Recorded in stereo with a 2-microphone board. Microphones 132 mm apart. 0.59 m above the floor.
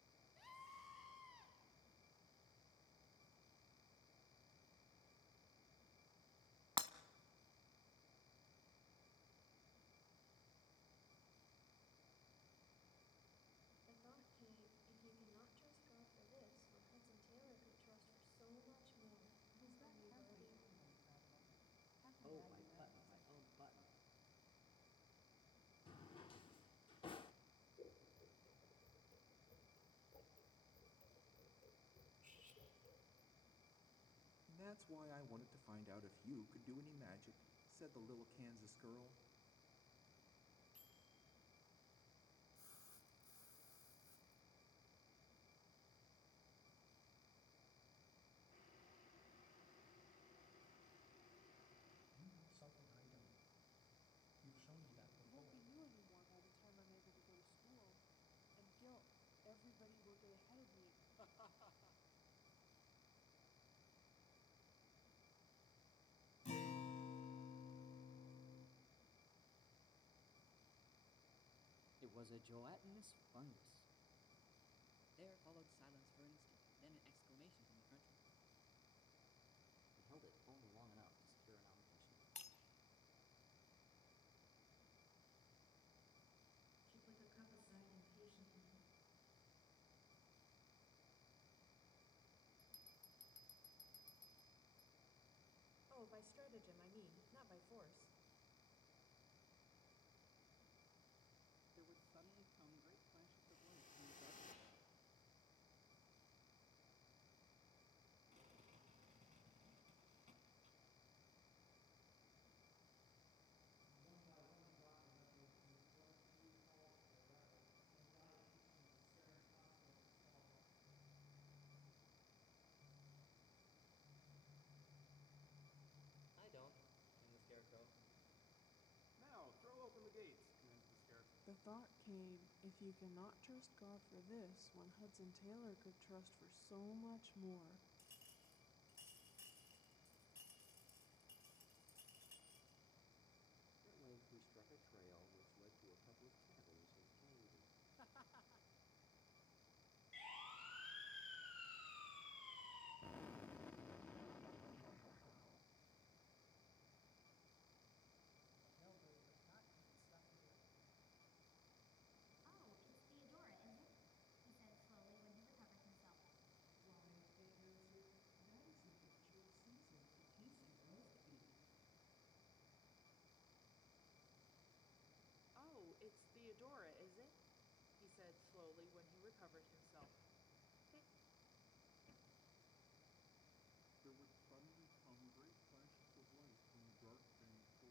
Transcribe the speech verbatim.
I thought, Kate, if you cannot trust God for this, what Hudson Taylor could trust for so much more. Who's that happening? Oh, my button, my own button. That's why I wanted to find out if you could do any magic, said the little Kansas girl. You know something I don't. You've shown me that before. It won't be new anymore by the time I'm able to go to school. And Gil, everybody will get ahead of me. It was a gelatinous fungus. There followed silence for an instant, then an exclamation from the Frenchman. He held it only long enough to secure an allocation. She put the cup aside impatiently. Oh, by stratagem, I mean, not by force. There would suddenly come great flashes of light from the darkness. I don't, in the Scarecrow. Now, throw open the gates, commenced the Scarecrow. The thought came, if you cannot trust God for this, when Hudson Taylor could trust for so much more. At length we struck a trail which led to a couple of cabins and caves. Oh, it's Theodora, is it? He said slowly when he recovered himself. There would suddenly come great flashes of light from the dark thing.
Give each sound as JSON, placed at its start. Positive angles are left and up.
{"t": 0.3, "sound": "a scream", "side_deg": 0, "distance_m": 5.5}
{"t": 6.8, "sound": "breaking glass", "side_deg": -35, "distance_m": 0.7}
{"t": 13.9, "sound": "a woman speaking", "side_deg": 5, "distance_m": 3.0}
{"t": 19.5, "sound": "a woman speaking", "side_deg": 20, "distance_m": 3.5}
{"t": 22.2, "sound": "a man speaking", "side_deg": -45, "distance_m": 1.5}
{"t": 25.9, "sound": "a drawer", "side_deg": 40, "distance_m": 0.5}
{"t": 27.5, "sound": "scissors", "side_deg": 60, "distance_m": 2.0}
{"t": 32.2, "sound": "cutlery clinking", "side_deg": -85, "distance_m": 3.0}
{"t": 34.5, "sound": "a man speaking", "side_deg": -20, "distance_m": 0.9}
{"t": 40.8, "sound": "a microwave", "side_deg": -65, "distance_m": 6.0}
{"t": 42.5, "sound": "a splash", "side_deg": 30, "distance_m": 1.9}
{"t": 48.5, "sound": "boiling", "side_deg": 80, "distance_m": 7.0}
{"t": 52.1, "sound": "a man speaking", "side_deg": -5, "distance_m": 4.0}
{"t": 55.2, "sound": "a woman speaking", "side_deg": 35, "distance_m": 1.1}
{"t": 61.2, "sound": "laughter", "side_deg": 40, "distance_m": 1.2}
{"t": 66.5, "sound": "a guitar", "side_deg": 65, "distance_m": 2.0}
{"t": 72.0, "sound": "a man speaking", "side_deg": -35, "distance_m": 0.7}
{"t": 75.2, "sound": "a man speaking", "side_deg": 5, "distance_m": 0.6}
{"t": 80.0, "sound": "a man speaking", "side_deg": -30, "distance_m": 1.2}
{"t": 82.3, "sound": "breaking glass", "side_deg": 55, "distance_m": 0.9}
{"t": 86.9, "sound": "a woman speaking", "side_deg": -10, "distance_m": 8.5}
{"t": 92.6, "sound": "a bell", "side_deg": -35, "distance_m": 2.5}
{"t": 95.9, "sound": "a woman speaking", "side_deg": -20, "distance_m": 2.0}
{"t": 101.8, "sound": "a man speaking", "side_deg": -40, "distance_m": 0.9}
{"t": 103.5, "sound": "a whoosh", "side_deg": 85, "distance_m": 6.0}
{"t": 108.3, "sound": "a rattle", "side_deg": -65, "distance_m": 2.5}
{"t": 113.9, "sound": "a man speaking", "side_deg": -5, "distance_m": 10.0}
{"t": 120.6, "sound": "a phone buzzing", "side_deg": -50, "distance_m": 5.5}
{"t": 126.4, "sound": "a man speaking", "side_deg": 60, "distance_m": 2.0}
{"t": 129.2, "sound": "a man speaking", "side_deg": -25, "distance_m": 1.3}
{"t": 131.5, "sound": "a woman speaking", "side_deg": 25, "distance_m": 0.6}
{"t": 138.0, "sound": "a clink", "side_deg": -20, "distance_m": 3.0}
{"t": 143.8, "sound": "a man speaking", "side_deg": 30, "distance_m": 1.4}
{"t": 148.0, "sound": "laughter", "side_deg": 30, "distance_m": 0.7}
{"t": 150.1, "sound": "a siren", "side_deg": 5, "distance_m": 8.0}
{"t": 153.0, "sound": "an explosion", "side_deg": 15, "distance_m": 0.5}
{"t": 158.6, "sound": "a man speaking", "side_deg": 30, "distance_m": 3.5}
{"t": 162.4, "sound": "a woman speaking", "side_deg": -15, "distance_m": 5.0}
{"t": 166.8, "sound": "a woman speaking", "side_deg": -55, "distance_m": 5.5}
{"t": 170.2, "sound": "a woman speaking", "side_deg": -80, "distance_m": 5.5}
{"t": 175.6, "sound": "a woman speaking", "side_deg": -10, "distance_m": 1.1}
{"t": 180.0, "sound": "a drawer", "side_deg": -60, "distance_m": 4.0}
{"t": 184.0, "sound": "a man speaking", "side_deg": -20, "distance_m": 1.1}